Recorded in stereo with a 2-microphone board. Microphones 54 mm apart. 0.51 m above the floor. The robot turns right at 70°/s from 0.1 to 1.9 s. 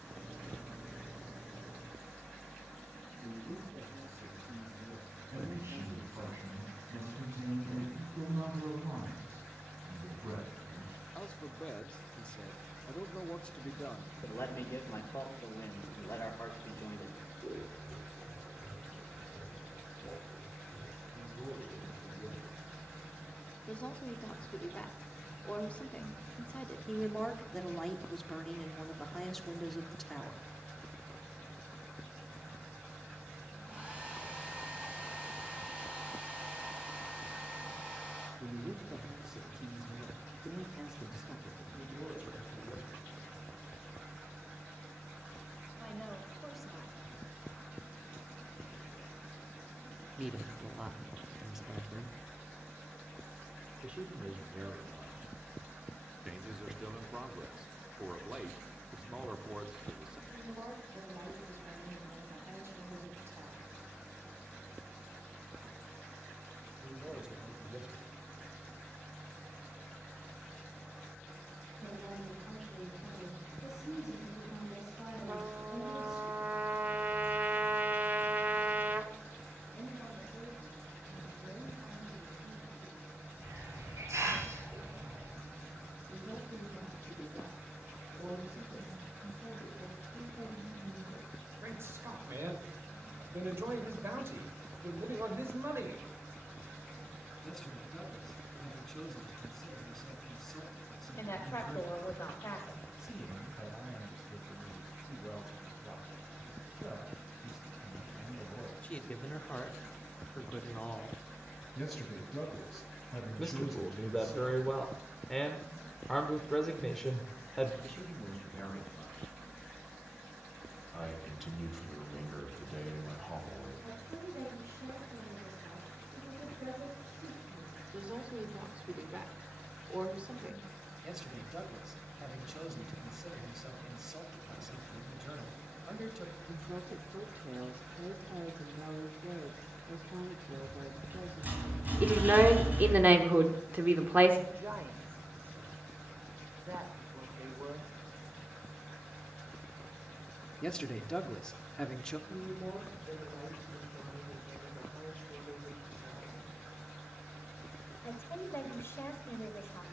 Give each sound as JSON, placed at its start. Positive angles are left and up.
{"t": 3.2, "sound": "a man speaking", "side_deg": -75, "distance_m": 8.5}
{"t": 5.3, "sound": "a man speaking", "side_deg": -65, "distance_m": 4.5}
{"t": 11.2, "sound": "a man speaking", "side_deg": 25, "distance_m": 0.7}
{"t": 14.2, "sound": "a man speaking", "side_deg": 60, "distance_m": 1.5}
{"t": 17.4, "sound": "scissors", "side_deg": -5, "distance_m": 3.5}
{"t": 21.1, "sound": "a man speaking", "side_deg": -30, "distance_m": 4.5}
{"t": 23.7, "sound": "a woman speaking", "side_deg": 25, "distance_m": 1.1}
{"t": 26.9, "sound": "a woman speaking", "side_deg": 5, "distance_m": 1.2}
{"t": 33.6, "sound": "a hair dryer", "side_deg": -25, "distance_m": 4.0}
{"t": 38.4, "sound": "a man speaking", "side_deg": -15, "distance_m": 1.1}
{"t": 41.8, "sound": "a man speaking", "side_deg": -35, "distance_m": 4.0}
{"t": 45.8, "sound": "a woman speaking", "side_deg": 0, "distance_m": 1.8}
{"t": 50.2, "sound": "a man speaking", "side_deg": -10, "distance_m": 0.7}
{"t": 53.8, "sound": "a man speaking", "side_deg": -25, "distance_m": 1.4}
{"t": 56.2, "sound": "a man speaking", "side_deg": -15, "distance_m": 0.9}
{"t": 60.3, "sound": "a woman speaking", "side_deg": -60, "distance_m": 4.0}
{"t": 66.8, "sound": "a man speaking", "side_deg": -15, "distance_m": 2.5}
{"t": 71.8, "sound": "a woman speaking", "side_deg": -20, "distance_m": 5.0}
{"t": 75.3, "sound": "a trumpet", "side_deg": -40, "distance_m": 1.0}
{"t": 79.7, "sound": "a woman speaking", "side_deg": -70, "distance_m": 4.0}
{"t": 83.4, "sound": "a hiss", "side_deg": -75, "distance_m": 4.5}
{"t": 86.1, "sound": "a woman speaking", "side_deg": -40, "distance_m": 7.5}
{"t": 91.6, "sound": "a man speaking", "side_deg": -55, "distance_m": 2.5}
{"t": 97.4, "sound": "a man speaking", "side_deg": 5, "distance_m": 4.5}
{"t": 101.2, "sound": "a woman speaking", "side_deg": 60, "distance_m": 2.0}
{"t": 103.0, "sound": "a man speaking", "side_deg": -10, "distance_m": 3.0}
{"t": 108.8, "sound": "a man speaking", "side_deg": 25, "distance_m": 1.2}
{"t": 111.8, "sound": "a man speaking", "side_deg": 5, "distance_m": 3.0}
{"t": 113.4, "sound": "a man speaking", "side_deg": 5, "distance_m": 1.2}
{"t": 117.8, "sound": "a man speaking", "side_deg": 15, "distance_m": 3.5}
{"t": 120.9, "sound": "a man speaking", "side_deg": -5, "distance_m": 3.0}
{"t": 123.8, "sound": "a woman speaking", "side_deg": -60, "distance_m": 8.0}
{"t": 127.9, "sound": "a woman speaking", "side_deg": -25, "distance_m": 1.6}
{"t": 131.0, "sound": "a man speaking", "side_deg": -10, "distance_m": 2.5}
{"t": 136.5, "sound": "a woman speaking", "side_deg": -45, "distance_m": 0.9}
{"t": 140.6, "sound": "a rattle", "side_deg": -40, "distance_m": 3.0}
{"t": 142.0, "sound": "a woman speaking", "side_deg": -40, "distance_m": 1.0}
{"t": 144.5, "sound": "a woman speaking", "side_deg": -50, "distance_m": 1.3}
{"t": 150.6, "sound": "a man speaking", "side_deg": 15, "distance_m": 0.7}
{"t": 152.3, "sound": "a woman speaking", "side_deg": -30, "distance_m": 8.0}
{"t": 158.0, "sound": "a woman speaking", "side_deg": 55, "distance_m": 2.0}